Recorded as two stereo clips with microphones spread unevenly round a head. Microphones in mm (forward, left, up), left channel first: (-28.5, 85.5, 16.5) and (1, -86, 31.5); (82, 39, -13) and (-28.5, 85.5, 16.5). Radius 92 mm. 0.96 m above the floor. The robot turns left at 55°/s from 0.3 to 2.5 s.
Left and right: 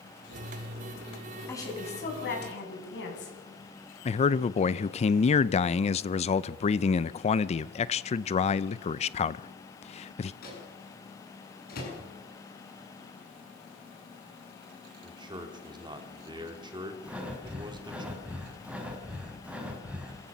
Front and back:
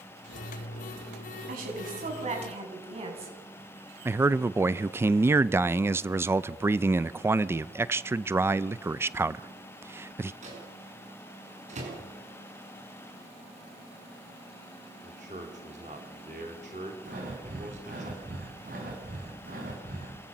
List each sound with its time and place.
1.5 s a woman speaking: 175° left, 8 m; by 3.4 s 120° left, 8 m
4.0 s a man speaking: 80° left, 0.6 m
10.4 s a microwave: 135° left, 8 m
15.0 s a man speaking: 145° right, 3 m
17.1 s breathing: 165° right, 4 m